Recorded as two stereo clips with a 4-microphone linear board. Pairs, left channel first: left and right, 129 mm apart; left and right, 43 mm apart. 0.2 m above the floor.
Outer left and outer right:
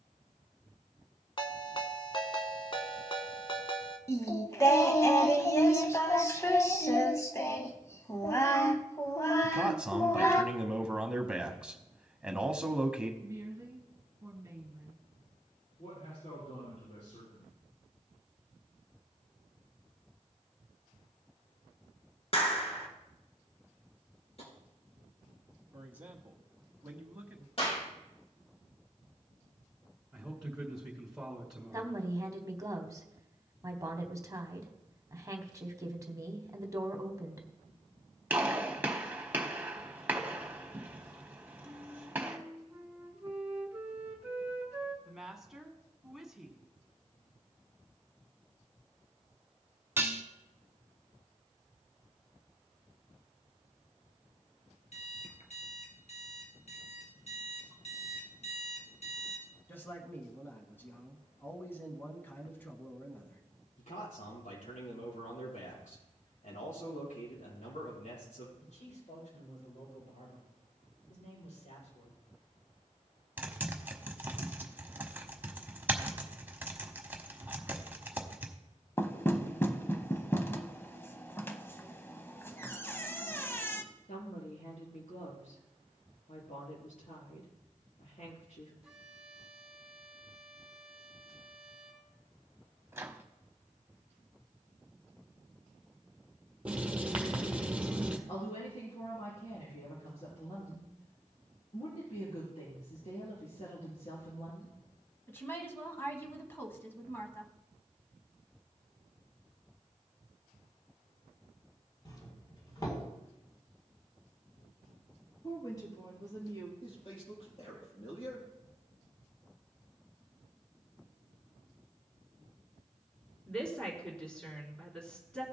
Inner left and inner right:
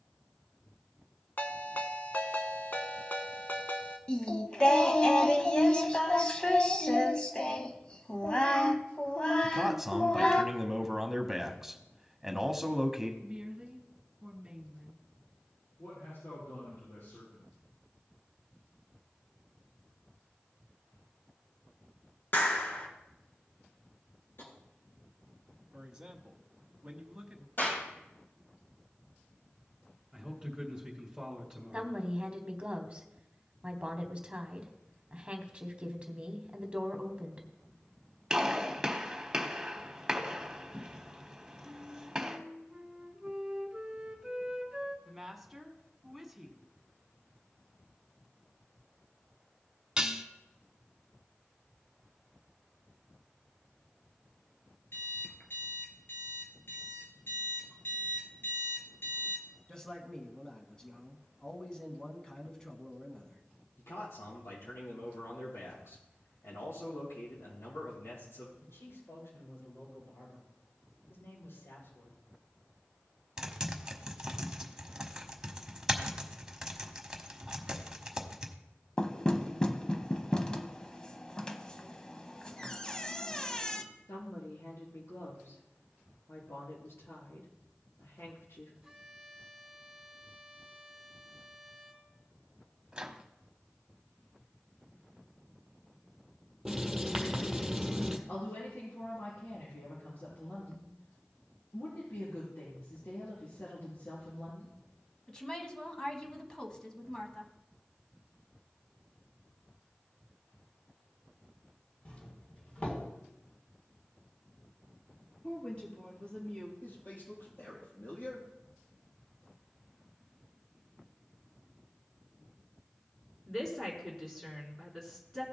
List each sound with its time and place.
1.4 s a ringtone: 40° left (ahead or behind), 0.9 m
4.1 s singing: 25° left (ahead or behind), 0.8 m
9.4 s a man speaking: 10° right (ahead or behind), 1.0 m
13.2 s a woman speaking: 20° right (ahead or behind), 2 m
15.8 s a man speaking: 70° left (ahead or behind), 5.5 m
22.3 s a clap: 50° left (ahead or behind), 1.9 m
24.4 s tapping: 50° left (ahead or behind), 3 m
25.7 s a man speaking: 15° right (ahead or behind), 1.0 m
27.6 s a clap: 50° left (ahead or behind), 5 m
30.1 s a man speaking: 5° right (ahead or behind), 2.5 m
31.7 s a woman speaking: 25° right (ahead or behind), 1.2 m
38.3 s a gunshot: 15° right (ahead or behind), 1.3 m
41.6 s a flute: 10° right (ahead or behind), 1.8 m
45.0 s a woman speaking: 5° right (ahead or behind), 1.7 m
50.0 s dishes clattering: 20° right (ahead or behind), 1.0 m
54.9 s an alarm clock: 60° left (ahead or behind), 2 m
59.7 s a man speaking: 15° left (ahead or behind), 1.9 m
63.8 s a man speaking: 80° left, 5.5 m
68.6 s a man speaking: 70° left (ahead or behind), 6 m
73.4 s typing on a keyboard: 15° right (ahead or behind), 1.0 m
79.0 s knocking: 20° left (ahead or behind), 0.7 m
84.1 s a woman speaking: 70° left (ahead or behind), 4 m
88.8 s a violin: 5° right (ahead or behind), 2.5 m
92.9 s a microwave: 20° right (ahead or behind), 0.9 m
96.7 s writing: 10° right (ahead or behind), 1.5 m
98.3 s a woman speaking: 55° left (ahead or behind), 3.5 m
105.3 s a woman speaking: 20° left (ahead or behind), 1.4 m
112.0 s a doorbell: 30° left (ahead or behind), 2.5 m
115.4 s a woman speaking: 30° left (ahead or behind), 4 m
116.8 s a man speaking: 45° left (ahead or behind), 4.5 m
123.5 s a woman speaking: 5° left (ahead or behind), 3 m